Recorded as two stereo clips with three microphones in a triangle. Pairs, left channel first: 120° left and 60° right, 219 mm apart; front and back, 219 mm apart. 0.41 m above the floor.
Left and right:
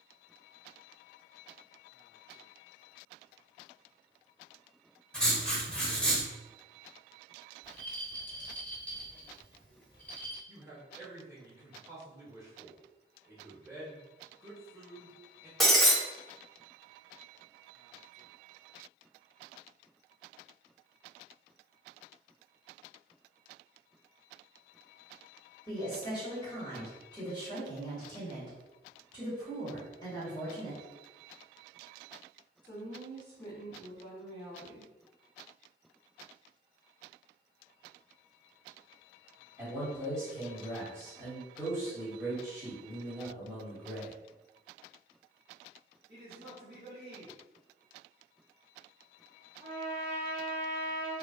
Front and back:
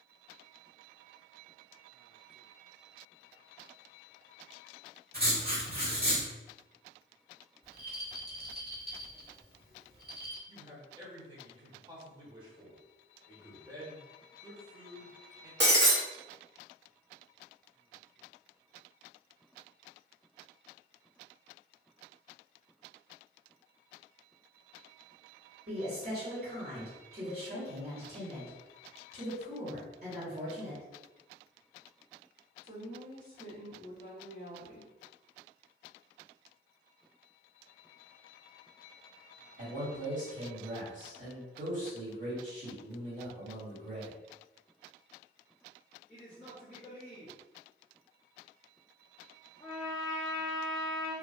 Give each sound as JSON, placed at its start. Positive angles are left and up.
{"t": 5.1, "sound": "writing", "azimuth_deg": -155, "distance_m": 0.9}
{"t": 7.6, "sound": "a rattle", "azimuth_deg": -160, "distance_m": 0.9}
{"t": 10.5, "sound": "a man speaking", "azimuth_deg": -130, "distance_m": 1.1}
{"t": 15.6, "sound": "breaking glass", "azimuth_deg": -150, "distance_m": 0.8}
{"t": 25.7, "sound": "a woman speaking", "azimuth_deg": -175, "distance_m": 1.4}
{"t": 32.6, "sound": "a woman speaking", "azimuth_deg": 180, "distance_m": 1.2}
{"t": 39.6, "sound": "a man speaking", "azimuth_deg": -135, "distance_m": 1.7}
{"t": 46.1, "sound": "a man speaking", "azimuth_deg": -70, "distance_m": 1.5}
{"t": 49.6, "sound": "a trumpet", "azimuth_deg": -85, "distance_m": 1.6}